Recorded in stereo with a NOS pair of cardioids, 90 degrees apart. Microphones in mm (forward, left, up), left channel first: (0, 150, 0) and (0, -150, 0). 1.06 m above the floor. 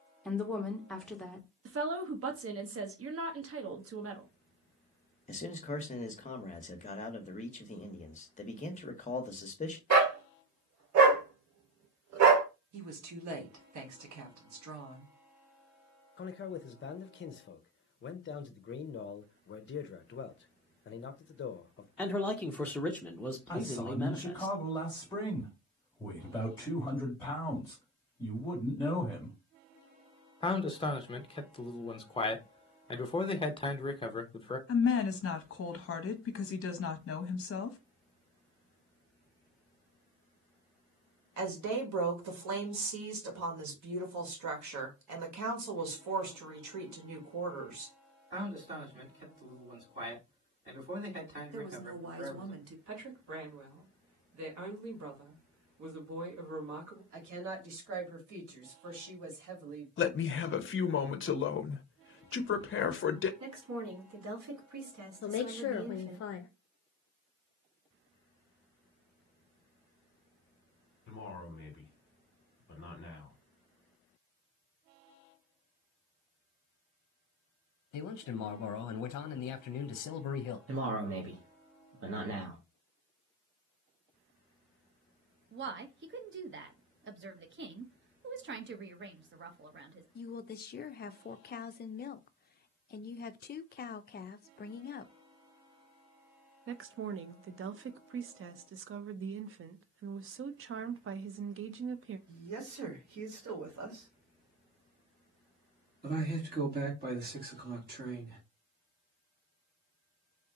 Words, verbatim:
And the woman, after that? The fellow who butts in and says you're not entitled to a medal. As soon as Carson and his comrades had got out of the reach of the Indians, they began to recall the suspicion. He was too late, thanks to Captain Strong. Connachar, with his band of kinsfolk, went down to the green knoll where Deirdre dwelt, and he knocked at the door of... And her liking for Sir Richmond was pleasingly manifest. I saw him in Chicago last spring. Weighed about two hundred pounds. You wouldn't know him. Profound astonishment kept the little ones quiet, and before they had time to recover, the fir- A man is not cold-hearted because he does not know himself. As day broke, the flames seized upon this beautiful structure, and the council was forced to retreat to new quarters. Profound astonishment kept the little ones quiet, and before they had time to recover... There was no wise woman to... Patrick Branwell, their only brother, was a boy of remarkable... I cannot describe her features, for she was heavily... Let me have a few moments alone, to prepare for... Di Next morning, the Delphic priestess... So make sure when you fire. Tomorrow, maybe, but not now. They lunched in Marlborough and went on in the afternoon to Silbury Hill. Tomorrow, maybe, but not now. Why? He couldn't do that, observed the king, who was trying to rearrange the ruffle around his... You will this year have four cows in milk, and you have two cow calves bringing up. Next morning, the Delphic priestess discovered the infant and was so charmed by his engaging appearance. Yes, sir. He is still with us. But I have to go back by the six o'clock train.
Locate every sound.
0.2 s a woman speaking: 5° left, 1.4 m
1.6 s a woman speaking: 45° right, 1.2 m
5.3 s a man speaking: 25° left, 1.2 m
9.9 s a dog barking: 60° right, 1.8 m
12.7 s a woman speaking: 60° right, 1.7 m
16.2 s a man speaking: 40° left, 0.8 m
22.0 s a man speaking: 5° left, 0.8 m
23.5 s a man speaking: 10° left, 1.6 m
30.4 s a man speaking: 15° left, 0.9 m
34.7 s a woman speaking: 50° left, 1.1 m
41.4 s a woman speaking: 65° right, 1.9 m
48.3 s a man speaking: 35° right, 3 m
51.5 s a woman speaking: 50° right, 1.3 m
52.9 s a woman speaking: 65° right, 2 m
57.1 s a woman speaking: 65° right, 2 m
60.0 s a man speaking: 40° left, 0.8 m
63.4 s a woman speaking: 60° right, 1.9 m
65.2 s a woman speaking: 55° left, 0.6 m
71.1 s a man speaking: 35° left, 1.4 m
77.9 s a man speaking: 70° left, 0.7 m
80.7 s a man speaking: 45° right, 1.2 m
85.5 s a woman speaking: 35° right, 0.9 m
90.2 s a woman speaking: 30° left, 0.5 m
96.7 s a woman speaking: 40° right, 0.6 m
102.3 s a man speaking: 65° right, 1.8 m
106.0 s a man speaking: 30° right, 2 m